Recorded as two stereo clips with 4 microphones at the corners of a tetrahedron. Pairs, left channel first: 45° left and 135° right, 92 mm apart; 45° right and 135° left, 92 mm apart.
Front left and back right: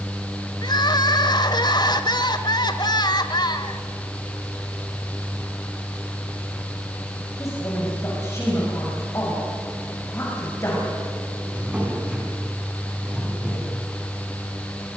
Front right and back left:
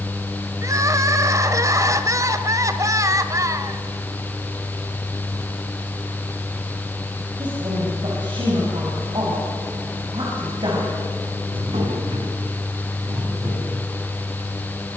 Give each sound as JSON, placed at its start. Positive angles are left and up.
{"t": 0.6, "sound": "crying", "azimuth_deg": 80, "distance_m": 1.4}
{"t": 7.4, "sound": "a woman speaking", "azimuth_deg": 105, "distance_m": 6.0}
{"t": 11.5, "sound": "a drawer", "azimuth_deg": 150, "distance_m": 6.0}